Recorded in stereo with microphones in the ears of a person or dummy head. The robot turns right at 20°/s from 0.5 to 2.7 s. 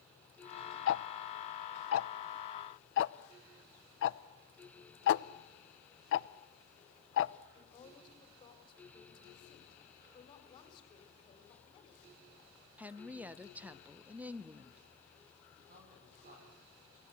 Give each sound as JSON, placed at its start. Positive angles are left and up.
{"t": 0.9, "sound": "ticking", "side_deg": 65, "distance_m": 0.6}
{"t": 7.5, "sound": "a woman speaking", "side_deg": 25, "distance_m": 4.0}
{"t": 12.8, "sound": "a woman speaking", "side_deg": -5, "distance_m": 0.8}
{"t": 15.6, "sound": "a man speaking", "side_deg": -50, "distance_m": 5.0}